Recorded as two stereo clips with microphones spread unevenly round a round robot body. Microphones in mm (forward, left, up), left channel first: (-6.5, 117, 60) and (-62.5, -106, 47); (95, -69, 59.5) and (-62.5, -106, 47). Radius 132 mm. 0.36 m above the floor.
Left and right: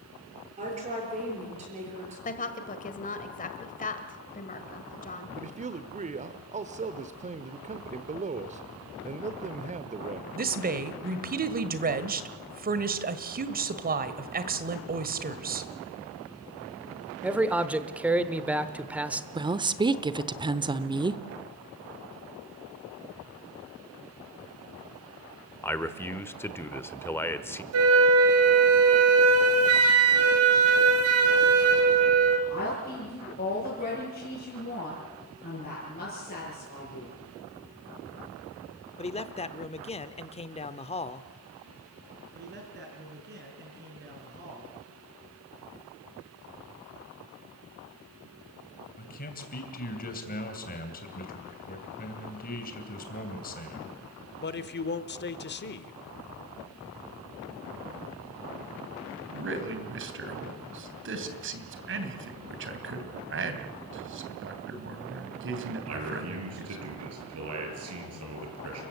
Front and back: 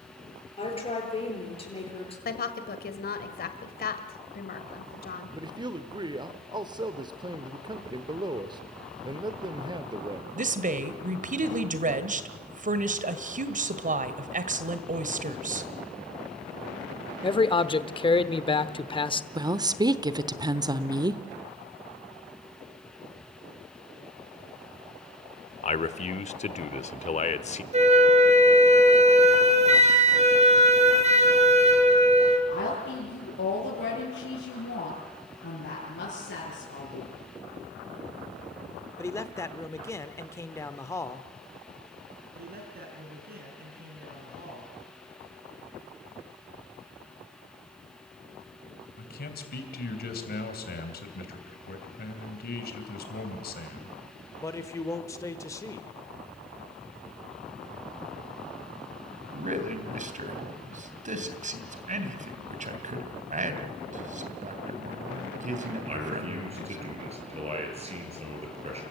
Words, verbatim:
My pocketbook is not exactly fat, remarked Uncle John. But if you'll agree, I'll, I'll sell this claim to the company below us, and let them have the rest. This bay, repeatedly dredged, furnished a huge supply of excellent oysters. Every object carried me back to past... Well, speak if it depends on me. I refused to do this until I had seen... I'll eat all the bread and cheese you want, and that must satisfy you. But he left that room again and came down the hall. But he left that room again and came down the hall. I can't speak to you just now, Sam, said Mister Pickwick. I am engaged at this moment, Sam. What if you won't stay to see? Really, mister, this exceeds anything which I could have imagined, said Doctor Whitmore, gazing at my friend. I refused to do this until I had seen some of the precious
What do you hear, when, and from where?
0.6 s a woman speaking: 40° right, 8 m
2.2 s a woman speaking: 25° left, 1.7 m
5.3 s a man speaking: 130° right, 1.0 m
10.3 s a woman speaking: 145° right, 1.6 m
17.2 s a man speaking: 30° right, 0.9 m
19.4 s a woman speaking: 145° right, 0.8 m
25.6 s a man speaking: straight ahead, 1.0 m
27.7 s a flute: 120° right, 3 m
32.5 s a woman speaking: 15° left, 6.5 m
39.0 s a man speaking: 70° left, 0.9 m
42.4 s a man speaking: 145° right, 4.5 m
49.0 s a man speaking: 25° left, 3 m
54.4 s a man speaking: 85° left, 1.1 m
59.3 s a man speaking: 130° right, 2.5 m
65.8 s a man speaking: 120° right, 6.5 m